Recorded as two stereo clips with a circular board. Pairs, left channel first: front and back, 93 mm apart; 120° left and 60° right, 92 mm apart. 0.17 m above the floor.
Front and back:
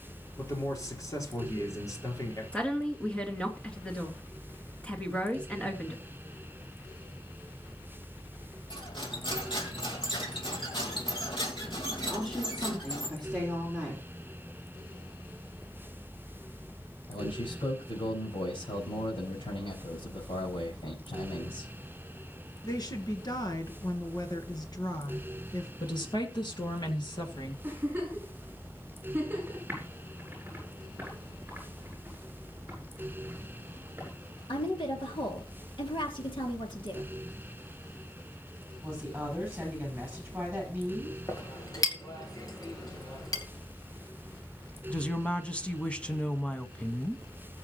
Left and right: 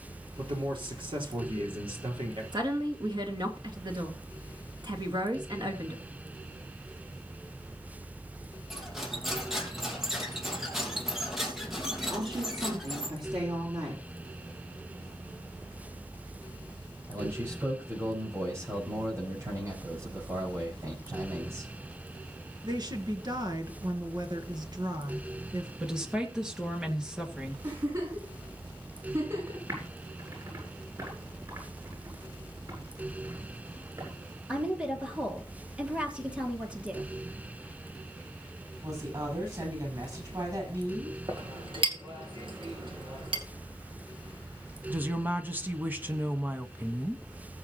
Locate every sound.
0.4 s a man speaking: 50° right, 4 m
2.5 s a woman speaking: 75° right, 2.5 m
8.7 s cutlery clinking: 25° left, 3.5 m
12.1 s a woman speaking: 85° right, 5.5 m
17.1 s a man speaking: straight ahead, 5.5 m
22.6 s a woman speaking: 30° right, 2.0 m
25.8 s a woman speaking: 20° left, 2.5 m
27.6 s a giggle: 110° right, 8 m
29.7 s typing on a keyboard: 110° right, 8 m
34.5 s a woman speaking: 15° left, 3.5 m
38.8 s a woman speaking: 105° right, 9 m
41.3 s a clink: 45° right, 2.5 m
44.9 s a woman speaking: 50° right, 1.0 m